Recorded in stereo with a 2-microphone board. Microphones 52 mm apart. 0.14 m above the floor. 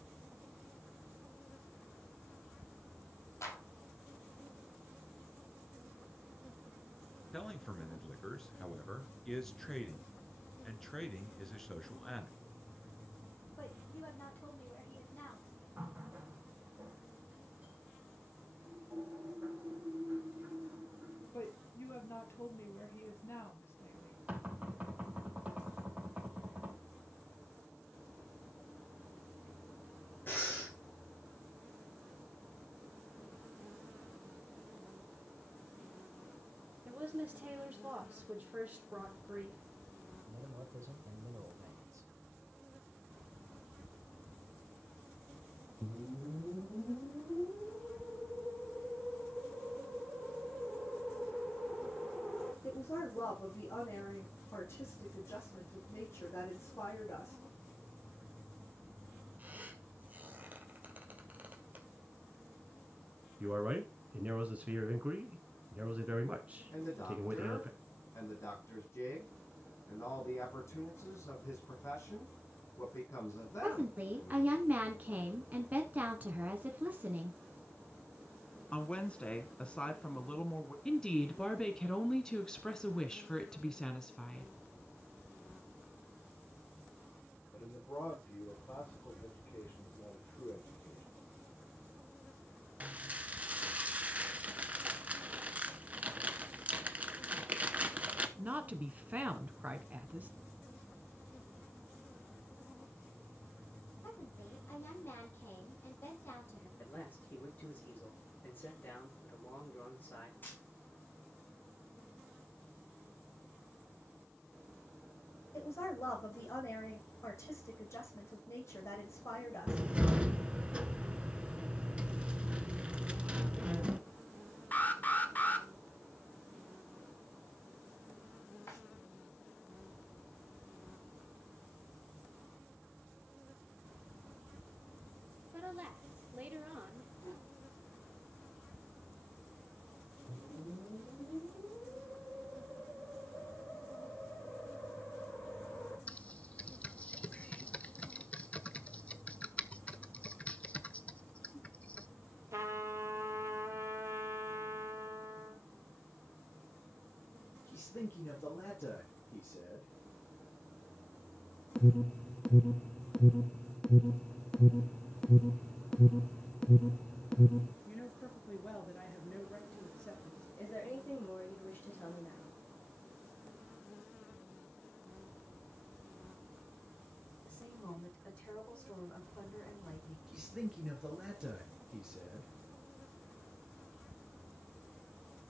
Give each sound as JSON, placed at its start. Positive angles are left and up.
{"t": 3.4, "sound": "a clap", "side_deg": 65, "distance_m": 4.0}
{"t": 7.3, "sound": "a man speaking", "side_deg": 10, "distance_m": 1.6}
{"t": 13.6, "sound": "a woman speaking", "side_deg": 35, "distance_m": 5.0}
{"t": 15.8, "sound": "a running tap", "side_deg": -30, "distance_m": 4.5}
{"t": 21.3, "sound": "a woman speaking", "side_deg": 55, "distance_m": 3.0}
{"t": 24.3, "sound": "knocking", "side_deg": -25, "distance_m": 4.5}
{"t": 30.3, "sound": "breathing", "side_deg": 40, "distance_m": 6.5}
{"t": 36.9, "sound": "a woman speaking", "side_deg": -30, "distance_m": 4.5}
{"t": 40.3, "sound": "a man speaking", "side_deg": -65, "distance_m": 4.0}
{"t": 45.8, "sound": "a whoosh", "side_deg": 10, "distance_m": 3.0}
{"t": 52.6, "sound": "a woman speaking", "side_deg": 55, "distance_m": 7.0}
{"t": 59.4, "sound": "a squeak", "side_deg": -30, "distance_m": 2.0}
{"t": 63.4, "sound": "a man speaking", "side_deg": -25, "distance_m": 1.4}
{"t": 66.7, "sound": "a man speaking", "side_deg": 70, "distance_m": 7.5}
{"t": 73.6, "sound": "a woman speaking", "side_deg": -30, "distance_m": 1.3}
{"t": 78.7, "sound": "a woman speaking", "side_deg": 20, "distance_m": 1.1}
{"t": 80.8, "sound": "a woman speaking", "side_deg": 15, "distance_m": 1.5}
{"t": 87.5, "sound": "a man speaking", "side_deg": 35, "distance_m": 8.0}
{"t": 92.8, "sound": "dishes clattering", "side_deg": -30, "distance_m": 1.0}
{"t": 98.4, "sound": "a woman speaking", "side_deg": -30, "distance_m": 1.6}
{"t": 104.0, "sound": "a woman speaking", "side_deg": 50, "distance_m": 7.0}
{"t": 106.8, "sound": "a man speaking", "side_deg": 40, "distance_m": 8.5}
{"t": 110.4, "sound": "a camera shutter", "side_deg": 35, "distance_m": 4.0}
{"t": 115.5, "sound": "a woman speaking", "side_deg": 65, "distance_m": 8.5}
{"t": 119.7, "sound": "a cupboard door", "side_deg": -20, "distance_m": 0.9}
{"t": 124.7, "sound": "an alarm", "side_deg": 35, "distance_m": 1.6}
{"t": 128.7, "sound": "a drawer", "side_deg": 60, "distance_m": 4.5}
{"t": 135.5, "sound": "a woman speaking", "side_deg": -40, "distance_m": 2.5}
{"t": 137.2, "sound": "a whoosh", "side_deg": 65, "distance_m": 9.0}
{"t": 140.3, "sound": "a whoosh", "side_deg": 35, "distance_m": 5.0}
{"t": 146.1, "sound": "typing on a keyboard", "side_deg": 30, "distance_m": 0.6}
{"t": 152.5, "sound": "a trumpet", "side_deg": -65, "distance_m": 1.3}
{"t": 157.7, "sound": "a man speaking", "side_deg": 50, "distance_m": 5.5}
{"t": 161.8, "sound": "an alarm", "side_deg": 15, "distance_m": 0.9}
{"t": 167.9, "sound": "a man speaking", "side_deg": 20, "distance_m": 1.7}
{"t": 170.6, "sound": "a woman speaking", "side_deg": 35, "distance_m": 5.0}
{"t": 177.4, "sound": "a woman speaking", "side_deg": 25, "distance_m": 7.0}
{"t": 180.3, "sound": "a man speaking", "side_deg": -10, "distance_m": 3.0}